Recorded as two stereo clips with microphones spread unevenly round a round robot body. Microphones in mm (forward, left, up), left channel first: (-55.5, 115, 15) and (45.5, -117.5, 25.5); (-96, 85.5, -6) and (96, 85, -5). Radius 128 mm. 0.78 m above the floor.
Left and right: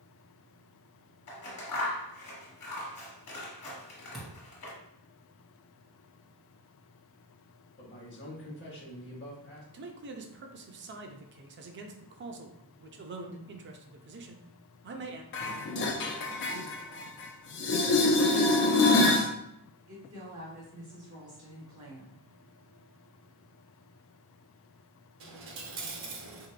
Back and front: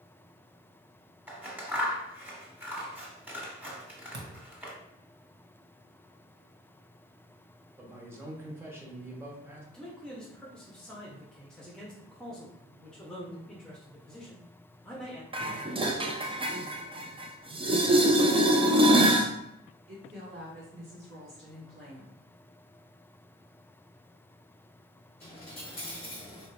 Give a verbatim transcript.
But by his own confession in the above passage. To make clear this purposive side of the case as against the causal one, which alone interested the physician, I may add. It fell out as Missus Ralston had planned.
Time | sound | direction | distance
1.3 | scissors | 80° left | 1.3 m
4.1 | a thud | 20° left | 0.7 m
7.8 | a man speaking | 75° left | 1.1 m
9.7 | a man speaking | 95° right | 0.5 m
15.3 | dishes clattering | 65° left | 0.6 m
19.9 | a woman speaking | 10° right | 1.7 m
25.2 | a dropped coin | 100° right | 0.6 m